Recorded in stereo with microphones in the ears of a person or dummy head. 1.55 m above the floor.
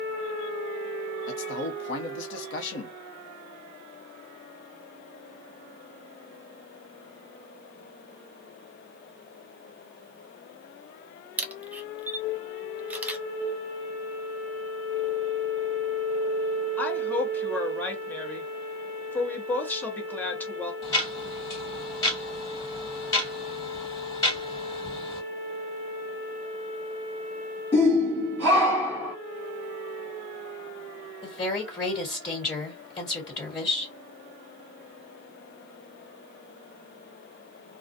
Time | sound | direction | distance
1.3 | a man speaking | 85° left | 1.1 m
11.4 | a camera shutter | centre (ahead or behind) | 0.6 m
16.8 | a woman speaking | 20° left (ahead or behind) | 1.2 m
20.8 | ticking | 30° left (ahead or behind) | 1.6 m
27.7 | a shout | 25° left (ahead or behind) | 1.1 m
31.2 | a woman speaking | 30° left (ahead or behind) | 1.5 m